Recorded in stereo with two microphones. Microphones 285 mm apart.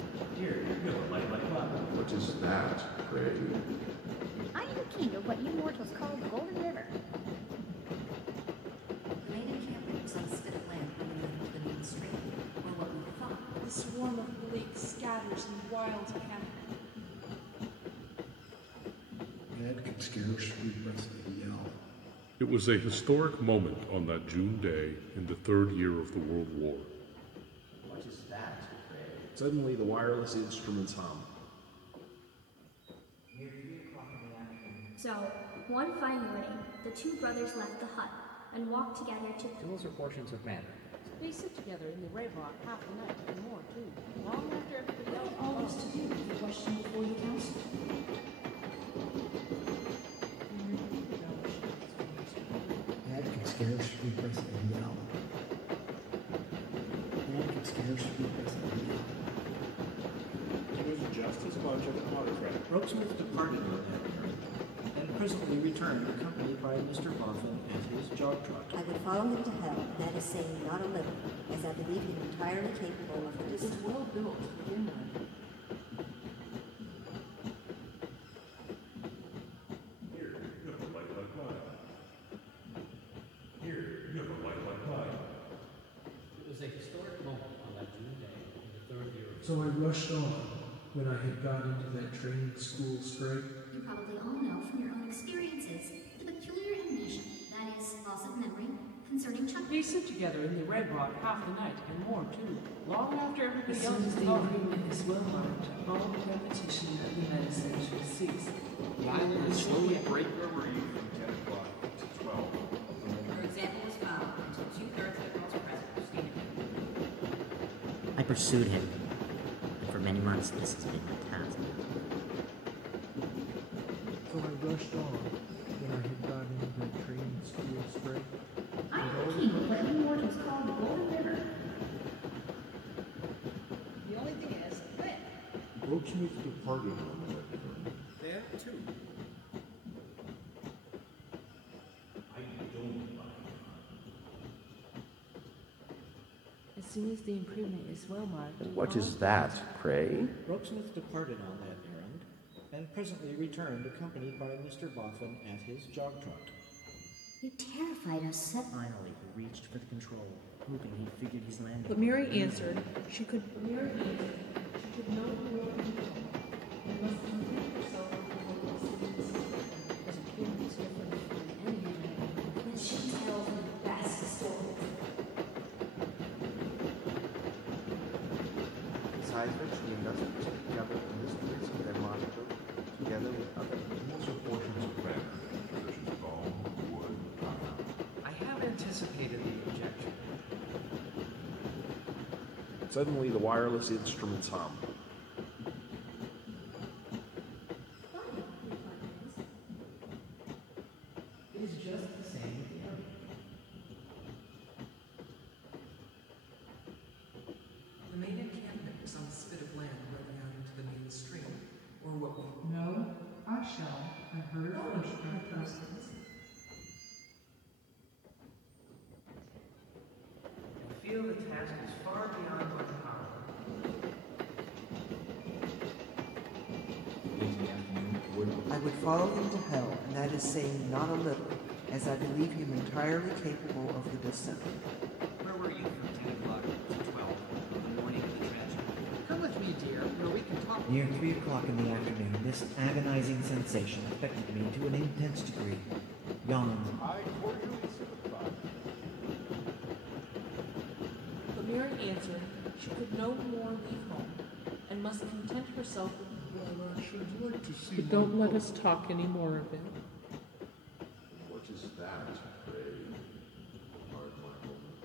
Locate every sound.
0.4 s a man speaking: 5° left (ahead or behind), 7 m
1.7 s a man speaking: 45° right (ahead or behind), 1.6 m
4.5 s a woman speaking: 5° right (ahead or behind), 0.7 m
9.2 s a woman speaking: 40° right (ahead or behind), 2.5 m
13.6 s a woman speaking: 20° right (ahead or behind), 1.1 m
19.6 s a man speaking: 50° left (ahead or behind), 1.9 m
22.4 s a man speaking: 45° right (ahead or behind), 0.5 m
27.7 s a man speaking: 30° left (ahead or behind), 4 m
29.4 s a man speaking: 50° right (ahead or behind), 0.7 m
33.3 s a man speaking: 10° right (ahead or behind), 5.5 m
35.0 s a woman speaking: 55° left (ahead or behind), 1.9 m
39.6 s a man speaking: 30° left (ahead or behind), 1.3 m
41.2 s a woman speaking: 15° left (ahead or behind), 0.7 m
45.0 s a woman speaking: 5° left (ahead or behind), 5.5 m
50.5 s a woman speaking: 30° left (ahead or behind), 1.6 m
53.0 s a man speaking: 15° right (ahead or behind), 1.7 m
57.3 s a man speaking: 25° right (ahead or behind), 2 m
60.8 s a man speaking: 30° left (ahead or behind), 1.5 m
62.7 s a man speaking: 75° right (ahead or behind), 1.2 m
68.8 s a woman speaking: 15° right (ahead or behind), 1.5 m
73.5 s a woman speaking: 15° right (ahead or behind), 3 m
80.1 s a man speaking: 10° left (ahead or behind), 4 m
83.6 s a man speaking: 30° left (ahead or behind), 6.5 m
86.4 s a man speaking: 25° right (ahead or behind), 3.5 m
89.4 s a man speaking: 45° left (ahead or behind), 1.4 m
93.7 s a woman speaking: 80° left, 3.5 m
99.7 s a woman speaking: 80° left, 1.2 m
103.7 s a woman speaking: 70° left (ahead or behind), 3.5 m
109.0 s a man speaking: 75° left (ahead or behind), 1.0 m
110.3 s a man speaking: 15° right (ahead or behind), 3 m
113.3 s a woman speaking: 65° left (ahead or behind), 3 m
118.2 s a man speaking: 50° right (ahead or behind), 0.6 m
124.3 s a man speaking: 5° right (ahead or behind), 0.5 m
128.9 s a woman speaking: 40° left (ahead or behind), 2.5 m
134.1 s a woman speaking: 60° left (ahead or behind), 1.8 m
135.8 s a man speaking: 25° right (ahead or behind), 1.6 m
138.2 s a man speaking: 60° left (ahead or behind), 0.7 m
142.3 s a man speaking: centre (ahead or behind), 7 m
146.8 s a woman speaking: centre (ahead or behind), 0.7 m
148.6 s a man speaking: 5° right (ahead or behind), 0.6 m
150.5 s a man speaking: 25° right (ahead or behind), 1.1 m
157.4 s a woman speaking: 30° left (ahead or behind), 1.1 m
158.7 s a man speaking: 50° right (ahead or behind), 0.7 m
161.9 s a woman speaking: 30° left (ahead or behind), 0.5 m
163.5 s a woman speaking: 30° right (ahead or behind), 3 m
170.1 s a woman speaking: 5° right (ahead or behind), 1.8 m
172.7 s a woman speaking: 10° right (ahead or behind), 5.5 m
179.2 s a man speaking: 15° right (ahead or behind), 1.3 m
184.0 s a man speaking: 30° right (ahead or behind), 3 m
188.2 s a man speaking: 60° right (ahead or behind), 1.0 m
192.9 s a man speaking: 5° left (ahead or behind), 0.7 m
198.1 s a woman speaking: 15° left (ahead or behind), 6 m
201.5 s a man speaking: 25° left (ahead or behind), 5 m
208.1 s a woman speaking: 55° left (ahead or behind), 5.5 m
212.6 s a woman speaking: 75° left (ahead or behind), 3 m
214.7 s a woman speaking: 30° right (ahead or behind), 7.5 m
220.8 s a man speaking: 70° left (ahead or behind), 5.5 m
227.4 s a man speaking: 10° right (ahead or behind), 1.4 m
228.7 s a woman speaking: 5° left (ahead or behind), 1.2 m
235.4 s a man speaking: 75° left (ahead or behind), 1.1 m
239.2 s a woman speaking: 55° right (ahead or behind), 0.8 m
240.9 s a man speaking: 25° right (ahead or behind), 0.7 m
247.0 s a man speaking: 10° left (ahead or behind), 1.4 m
251.6 s a woman speaking: 15° right (ahead or behind), 1.2 m
256.3 s a man speaking: 30° left (ahead or behind), 1.2 m
258.0 s a woman speaking: 35° left (ahead or behind), 0.6 m
261.3 s a man speaking: 20° left (ahead or behind), 3 m